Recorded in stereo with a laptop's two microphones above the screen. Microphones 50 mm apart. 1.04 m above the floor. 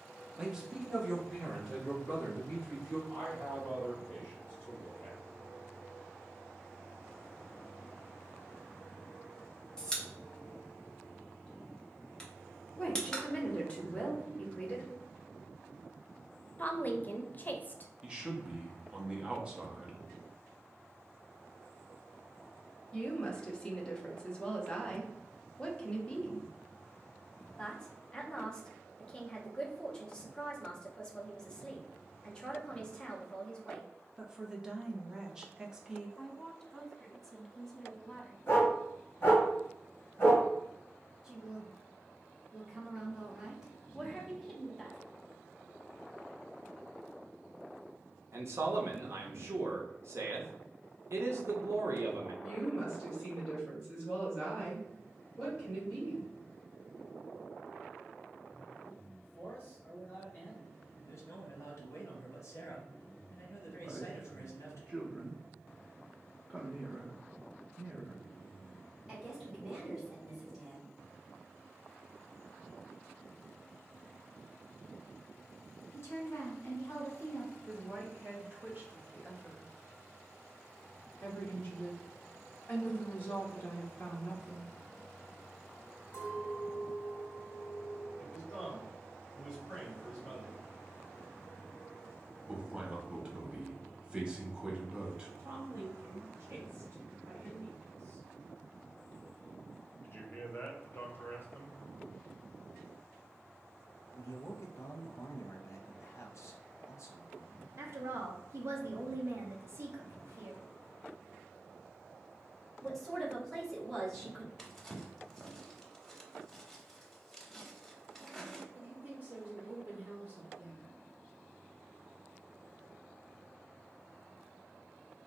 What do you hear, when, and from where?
0.4 s a man speaking: 20° right (ahead or behind), 0.6 m; by 3.0 s 15° left (ahead or behind), 1.7 m
3.1 s a man speaking: 40° left (ahead or behind), 1.5 m
9.8 s a pop: 20° left (ahead or behind), 0.5 m
12.8 s a woman speaking: 25° left (ahead or behind), 0.8 m
16.6 s a woman speaking: 30° left (ahead or behind), 0.5 m
18.0 s a man speaking: 20° right (ahead or behind), 0.6 m
22.9 s a woman speaking: 20° left (ahead or behind), 0.6 m
27.6 s a man speaking: 15° left (ahead or behind), 0.6 m
34.2 s a woman speaking: 10° right (ahead or behind), 0.5 m
36.2 s a woman speaking: centre (ahead or behind), 1.0 m
38.5 s a dog barking: 50° left (ahead or behind), 1.6 m
41.2 s a woman speaking: 10° right (ahead or behind), 0.7 m
43.9 s a woman speaking: centre (ahead or behind), 0.6 m
48.3 s a man speaking: 60° right (ahead or behind), 0.7 m
52.4 s a woman speaking: 5° right (ahead or behind), 1.3 m
59.2 s a man speaking: 45° left (ahead or behind), 1.3 m
61.0 s a man speaking: 65° left (ahead or behind), 1.1 m
63.8 s a man speaking: 25° right (ahead or behind), 0.5 m
69.1 s a woman speaking: 5° right (ahead or behind), 1.4 m
75.9 s a woman speaking: 55° left (ahead or behind), 1.1 m
77.7 s a woman speaking: 30° right (ahead or behind), 0.9 m
81.2 s a woman speaking: 35° left (ahead or behind), 0.9 m
86.1 s a clink: 45° left (ahead or behind), 1.1 m
88.2 s a man speaking: 5° left (ahead or behind), 1.6 m
92.5 s a man speaking: 20° right (ahead or behind), 0.9 m
95.4 s a woman speaking: 60° right (ahead or behind), 1.3 m
98.7 s footsteps: 35° left (ahead or behind), 1.2 m; by 99.9 s 5° right (ahead or behind), 1.1 m
100.0 s a man speaking: 40° left (ahead or behind), 0.7 m
104.2 s a man speaking: 65° left (ahead or behind), 0.7 m
107.8 s a woman speaking: 60° right (ahead or behind), 0.7 m
112.8 s a woman speaking: 5° left (ahead or behind), 1.0 m
114.6 s a drawer: 5° left (ahead or behind), 0.8 m
118.8 s a woman speaking: 35° right (ahead or behind), 0.7 m